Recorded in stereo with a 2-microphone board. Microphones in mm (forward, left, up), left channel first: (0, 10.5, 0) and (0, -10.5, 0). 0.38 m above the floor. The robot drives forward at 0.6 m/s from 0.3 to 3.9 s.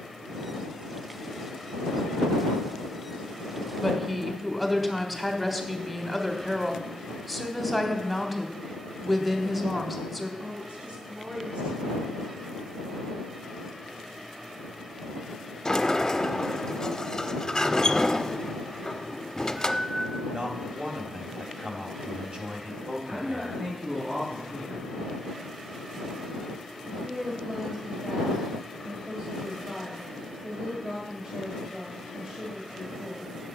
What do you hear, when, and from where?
3.8 s a woman speaking: 10° right (ahead or behind), 1.4 m
10.4 s a woman speaking: 50° right (ahead or behind), 4 m
15.7 s a sliding door: 30° left (ahead or behind), 0.6 m
20.3 s a man speaking: 50° right (ahead or behind), 2 m
23.1 s a man speaking: 35° right (ahead or behind), 5 m
26.9 s a woman speaking: 30° right (ahead or behind), 1.8 m